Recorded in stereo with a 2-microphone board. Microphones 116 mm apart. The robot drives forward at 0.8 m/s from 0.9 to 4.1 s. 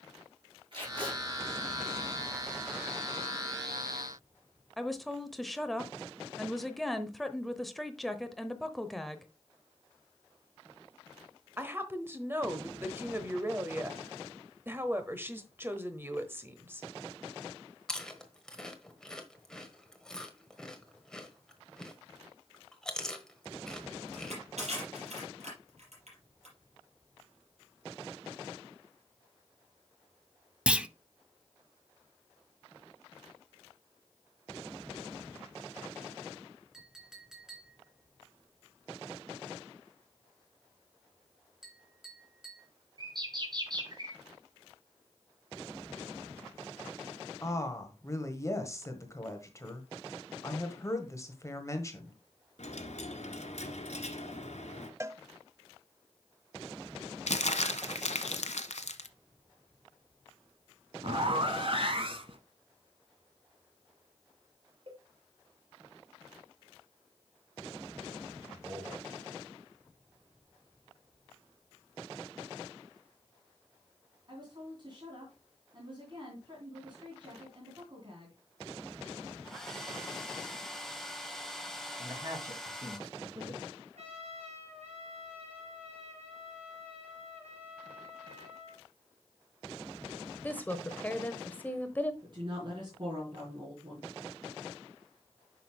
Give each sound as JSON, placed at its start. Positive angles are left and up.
{"t": 0.7, "sound": "tape being pulled", "side_deg": -45, "distance_m": 7.5}
{"t": 4.8, "sound": "a woman speaking", "side_deg": 0, "distance_m": 0.9}
{"t": 11.6, "sound": "a woman speaking", "side_deg": -20, "distance_m": 1.0}
{"t": 17.9, "sound": "chewing", "side_deg": 5, "distance_m": 1.3}
{"t": 24.1, "sound": "crushing", "side_deg": -70, "distance_m": 5.0}
{"t": 30.7, "sound": "a clunk", "side_deg": -10, "distance_m": 0.5}
{"t": 36.7, "sound": "a clink", "side_deg": -5, "distance_m": 2.5}
{"t": 43.0, "sound": "a bird", "side_deg": -40, "distance_m": 1.9}
{"t": 47.4, "sound": "a woman speaking", "side_deg": 25, "distance_m": 1.4}
{"t": 52.6, "sound": "a dropped coin", "side_deg": 75, "distance_m": 1.6}
{"t": 55.0, "sound": "a cowbell", "side_deg": -25, "distance_m": 0.5}
{"t": 57.3, "sound": "crumpling", "side_deg": 80, "distance_m": 0.8}
{"t": 61.0, "sound": "a zipper", "side_deg": -55, "distance_m": 1.2}
{"t": 64.9, "sound": "a cowbell", "side_deg": -60, "distance_m": 2.5}
{"t": 68.5, "sound": "a man speaking", "side_deg": -15, "distance_m": 4.5}
{"t": 74.3, "sound": "a woman speaking", "side_deg": -45, "distance_m": 3.0}
{"t": 79.4, "sound": "a hair dryer", "side_deg": 5, "distance_m": 1.3}
{"t": 82.0, "sound": "a man speaking", "side_deg": -30, "distance_m": 2.5}
{"t": 84.0, "sound": "a trumpet", "side_deg": -75, "distance_m": 3.5}
{"t": 90.4, "sound": "a woman speaking", "side_deg": 15, "distance_m": 1.1}
{"t": 92.2, "sound": "a woman speaking", "side_deg": -45, "distance_m": 4.5}